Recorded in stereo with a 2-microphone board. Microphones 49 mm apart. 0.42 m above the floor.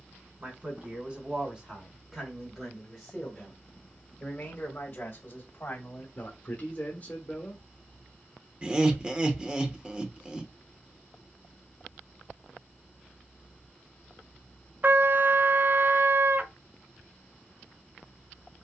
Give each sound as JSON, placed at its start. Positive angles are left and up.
{"t": 0.4, "sound": "a man speaking", "side_deg": -35, "distance_m": 1.9}
{"t": 6.2, "sound": "a man speaking", "side_deg": 35, "distance_m": 1.2}
{"t": 8.6, "sound": "laughter", "side_deg": -15, "distance_m": 0.7}
{"t": 14.8, "sound": "a trumpet", "side_deg": -40, "distance_m": 0.5}